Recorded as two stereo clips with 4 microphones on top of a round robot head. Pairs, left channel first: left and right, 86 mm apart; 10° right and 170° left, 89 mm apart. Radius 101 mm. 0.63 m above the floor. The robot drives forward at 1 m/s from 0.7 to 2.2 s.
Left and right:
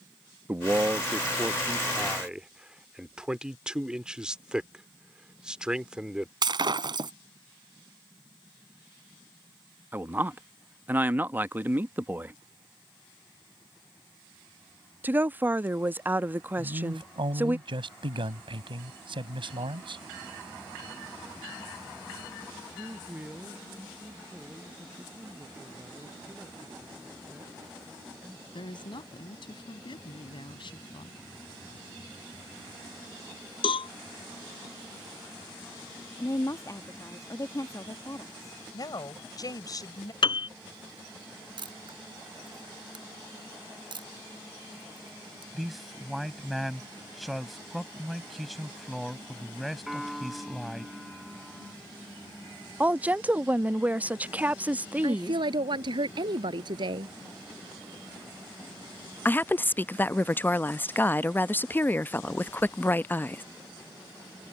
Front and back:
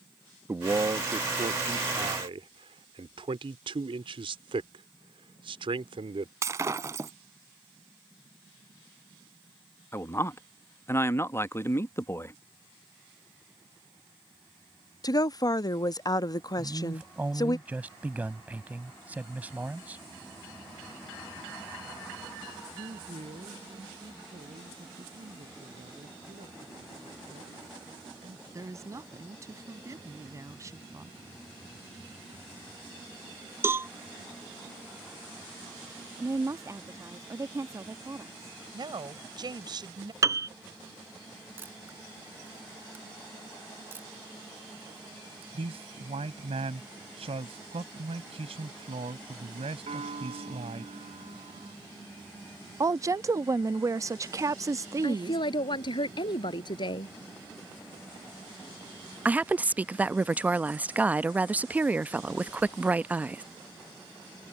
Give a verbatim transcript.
The walls were four feet high and twenty-two inches thick, strengthened it. I will not, and I am not likely to meet the boy. To go farther was out of the question. We've only so we just begun painting, said Miss Lawrence. There is nothing to forgive me now, she thought. They must advertise, or they can't sell their products. No, James should know. This white man shall scrub my kitchen floor for the rest of his life. All gentlewomen wear such caps as these. I feel I don't want to hurt anybody today. I happened to speak of that river to our last guide, a rather superior fellow with quick, bright eyes.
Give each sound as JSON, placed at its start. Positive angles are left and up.
{"t": 0.5, "sound": "a man speaking", "azimuth_deg": -145}
{"t": 6.4, "sound": "breaking glass", "azimuth_deg": -125}
{"t": 9.9, "sound": "a man speaking", "azimuth_deg": -40}
{"t": 15.0, "sound": "a woman speaking", "azimuth_deg": -30}
{"t": 16.6, "sound": "a man speaking", "azimuth_deg": -110}
{"t": 22.7, "sound": "a man speaking", "azimuth_deg": -165}
{"t": 28.5, "sound": "a woman speaking", "azimuth_deg": 115}
{"t": 33.6, "sound": "a cowbell", "azimuth_deg": 110}
{"t": 36.2, "sound": "a woman speaking", "azimuth_deg": 130}
{"t": 38.7, "sound": "a woman speaking", "azimuth_deg": 135}
{"t": 40.2, "sound": "a piano", "azimuth_deg": 120}
{"t": 41.6, "sound": "a camera shutter", "azimuth_deg": -120}
{"t": 45.5, "sound": "a man speaking", "azimuth_deg": 180}
{"t": 49.9, "sound": "a piano", "azimuth_deg": 180}
{"t": 52.8, "sound": "a woman speaking", "azimuth_deg": -155}
{"t": 55.0, "sound": "a woman speaking", "azimuth_deg": -50}
{"t": 59.2, "sound": "a woman speaking", "azimuth_deg": 120}